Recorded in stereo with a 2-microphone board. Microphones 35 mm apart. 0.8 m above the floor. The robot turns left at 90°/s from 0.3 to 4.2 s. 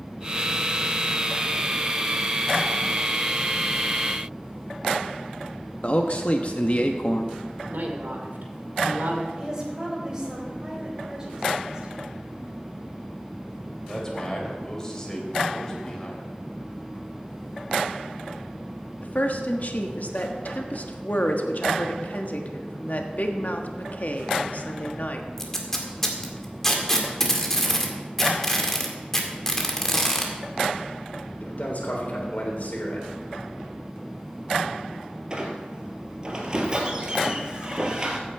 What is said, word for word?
The oak sleeps in the acorn. Night arrived. I love it. He has probably some private urgent. That's why I propose to say behind. The first in chief is that tempest of words which I heard in Kensington from that big-mouthed McKay on Sunday night. He put down his coffee cup and lighted the cigarette.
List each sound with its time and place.
5.8 s a man speaking: 45° left (ahead or behind), 0.7 m
7.7 s a man speaking: 65° right (ahead or behind), 2.5 m
9.4 s a woman speaking: 20° right (ahead or behind), 3.5 m
13.9 s a man speaking: 20° left (ahead or behind), 3.5 m
19.0 s a woman speaking: 60° left (ahead or behind), 1.4 m
25.4 s tape being pulled: 15° left (ahead or behind), 1.9 m
31.4 s a man speaking: 55° left (ahead or behind), 3.5 m
35.3 s a squeak: 30° right (ahead or behind), 2 m